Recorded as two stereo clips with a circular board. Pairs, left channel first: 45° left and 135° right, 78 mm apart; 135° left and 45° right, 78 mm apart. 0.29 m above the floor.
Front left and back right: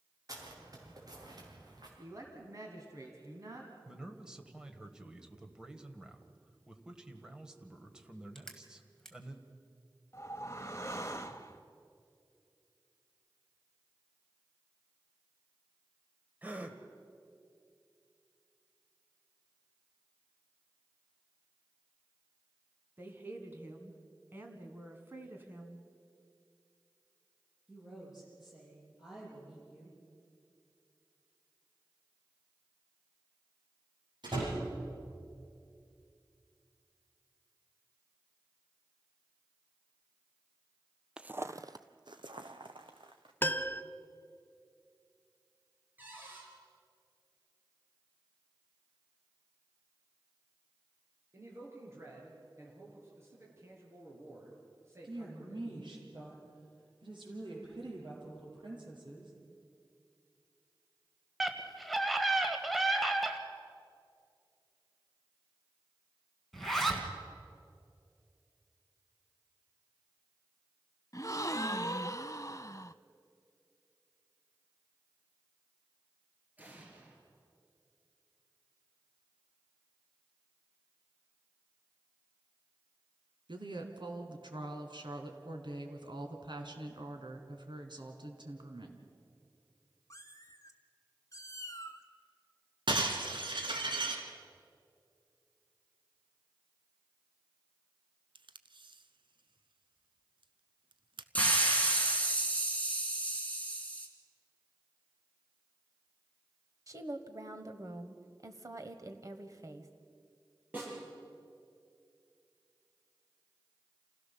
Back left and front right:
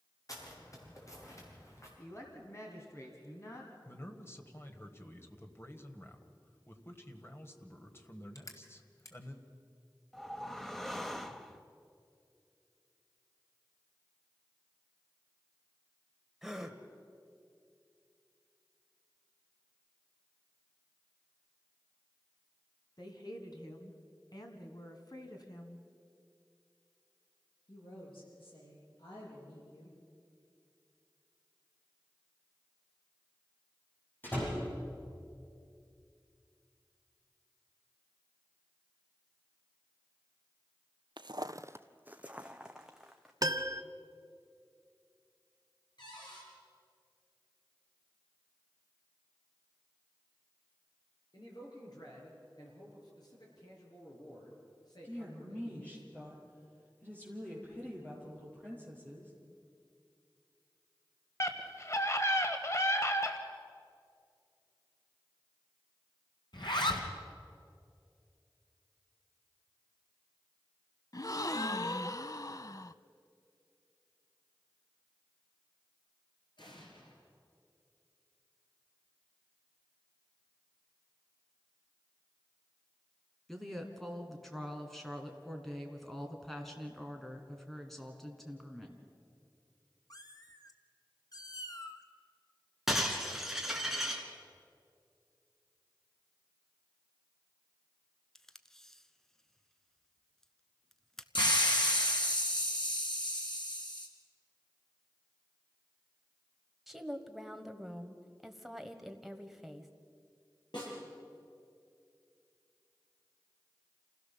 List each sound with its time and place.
0.3 s footsteps: straight behind, 6 m; by 1.9 s 175° right, 6.5 m
2.0 s a man speaking: straight behind, 2 m
3.9 s a man speaking: 150° left, 1.4 m
8.3 s crushing: 125° left, 2 m
10.1 s a whoosh: 50° left, 1.0 m
16.4 s a gasp: 125° right, 1.4 m
23.0 s a woman speaking: 160° left, 2.5 m
27.7 s a woman speaking: 140° left, 9 m
34.2 s a door slam: 160° right, 9 m
41.2 s footsteps: 55° right, 0.6 m; by 43.3 s 130° right, 2 m
43.4 s a piano: 15° right, 0.7 m
46.0 s a cupboard door: 155° left, 6.5 m
51.3 s a man speaking: 165° left, 6.5 m
55.0 s a woman speaking: 150° right, 7.5 m
61.4 s a scream: 130° left, 1.3 m
66.5 s a zipper: 130° left, 2 m
71.1 s a gasp: 90° left, 0.5 m
76.6 s an explosion: 155° left, 4 m
83.5 s a woman speaking: 140° right, 2.5 m
90.1 s a cat meowing: 95° left, 1.1 m
92.9 s breaking glass: 130° right, 2 m
98.3 s tape being pulled: 140° right, 0.7 m
101.3 s a hiss: 115° left, 2.5 m
106.9 s a woman speaking: 135° right, 1.3 m
110.7 s a snare drum: 155° left, 9 m